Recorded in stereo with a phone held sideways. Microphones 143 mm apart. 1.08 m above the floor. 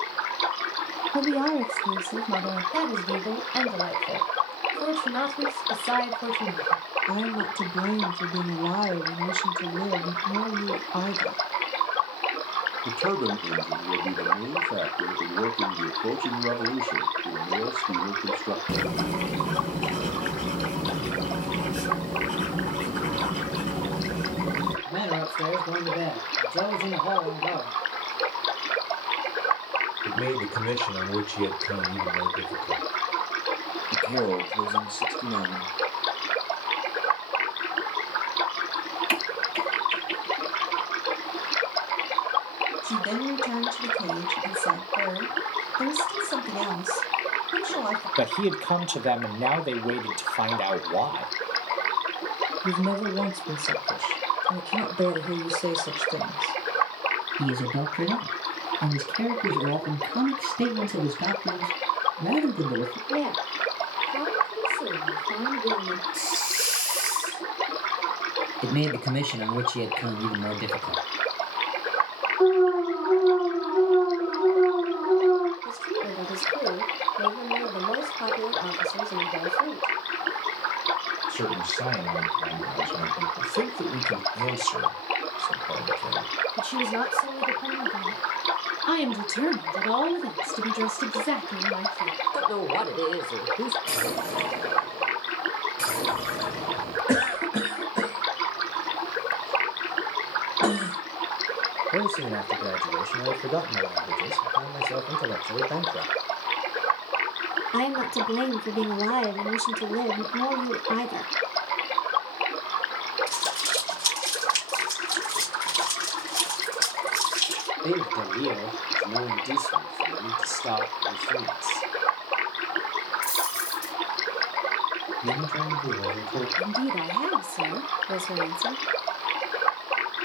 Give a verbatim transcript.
But we are exclusive, Mother. That is legal and delightful. Fortunatus aside Fortunatum. I am not to blame for being alive and wishing to live, nor you either. The turbine engine will be the main factor in working the approaching revolution in mail steamer construction. Men are upstairs going to bed. Joe's in the hall alone. It made the commission on which he had come even more difficult. The Carol closing sixty-nine. She then returned to the cage and said, Bird, there was still something else. Who shall I find? But he had come to them, and now they waited to find out why. You've never once been selfish, and I cannot bear to hear you say such things. He is a doctor now, and his characters are often comic statements of his doctrines rather than the reflection. Yeah. It made the commission on which he had come even more difficult. His treatment of his crew made him one of the most popular officers in the whole fleet. Certain cyanide compounds I think that we can answer some part of the care. But she was not solely dependent on it. I am determined at all events to be dressed exactly like you. Don't know what it is or who's... Very soon after graduation, I had forgotten my languages and found myself intellectually bankrupt. I am not to blame for being alive and wishing to live, nor you either. Big Delia is no inducement for me to stop in France. Indeed I have, sir, was her answer.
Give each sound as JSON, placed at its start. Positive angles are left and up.
{"t": 1.1, "sound": "a woman speaking", "side_deg": 0, "distance_m": 0.6}
{"t": 2.7, "sound": "a woman speaking", "side_deg": 0, "distance_m": 1.4}
{"t": 7.1, "sound": "a woman speaking", "side_deg": 35, "distance_m": 0.5}
{"t": 12.8, "sound": "a man speaking", "side_deg": -35, "distance_m": 0.7}
{"t": 18.7, "sound": "writing", "side_deg": -60, "distance_m": 1.5}
{"t": 24.9, "sound": "a man speaking", "side_deg": 40, "distance_m": 0.8}
{"t": 27.2, "sound": "a cowbell", "side_deg": 35, "distance_m": 2.0}
{"t": 30.1, "sound": "a man speaking", "side_deg": 25, "distance_m": 3.5}
{"t": 33.9, "sound": "a man speaking", "side_deg": 35, "distance_m": 1.0}
{"t": 39.1, "sound": "a crack", "side_deg": 40, "distance_m": 3.5}
{"t": 42.8, "sound": "a woman speaking", "side_deg": 20, "distance_m": 1.0}
{"t": 48.2, "sound": "a man speaking", "side_deg": -55, "distance_m": 0.6}
{"t": 52.6, "sound": "a woman speaking", "side_deg": -30, "distance_m": 1.0}
{"t": 57.4, "sound": "a man speaking", "side_deg": -85, "distance_m": 1.3}
{"t": 63.1, "sound": "a woman speaking", "side_deg": 40, "distance_m": 3.0}
{"t": 66.1, "sound": "a hiss", "side_deg": -5, "distance_m": 1.0}
{"t": 68.6, "sound": "a man speaking", "side_deg": -80, "distance_m": 1.2}
{"t": 72.4, "sound": "an alarm", "side_deg": 5, "distance_m": 1.1}
{"t": 75.7, "sound": "a woman speaking", "side_deg": 25, "distance_m": 2.5}
{"t": 81.3, "sound": "a man speaking", "side_deg": 60, "distance_m": 1.4}
{"t": 83.4, "sound": "a man speaking", "side_deg": 0, "distance_m": 1.3}
{"t": 86.6, "sound": "a woman speaking", "side_deg": 10, "distance_m": 1.8}
{"t": 88.9, "sound": "a woman speaking", "side_deg": 40, "distance_m": 1.5}
{"t": 92.3, "sound": "a woman speaking", "side_deg": 30, "distance_m": 0.8}
{"t": 93.8, "sound": "an explosion", "side_deg": 80, "distance_m": 1.1}
{"t": 97.1, "sound": "a cough", "side_deg": -20, "distance_m": 1.2}
{"t": 101.9, "sound": "a man speaking", "side_deg": -20, "distance_m": 1.1}
{"t": 107.7, "sound": "a woman speaking", "side_deg": 45, "distance_m": 0.6}
{"t": 113.3, "sound": "crumpling", "side_deg": 25, "distance_m": 3.5}
{"t": 117.8, "sound": "a man speaking", "side_deg": -20, "distance_m": 0.9}
{"t": 123.2, "sound": "a dropped coin", "side_deg": 50, "distance_m": 3.5}
{"t": 125.2, "sound": "a man speaking", "side_deg": 45, "distance_m": 2.0}
{"t": 126.6, "sound": "a woman speaking", "side_deg": -70, "distance_m": 0.8}